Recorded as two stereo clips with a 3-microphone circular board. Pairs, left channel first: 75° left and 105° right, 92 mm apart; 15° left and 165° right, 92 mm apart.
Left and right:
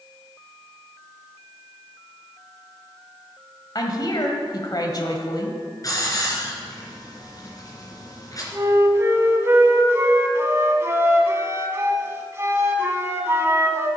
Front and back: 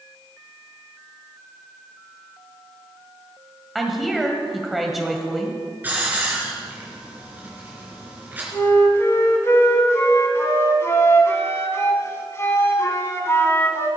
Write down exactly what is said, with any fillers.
I'm here, he cried joyfully.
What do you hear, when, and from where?
3.8 s a woman speaking: 105° left, 1.9 m
5.8 s a hiss: 125° left, 3 m
8.5 s a flute: 45° right, 1.4 m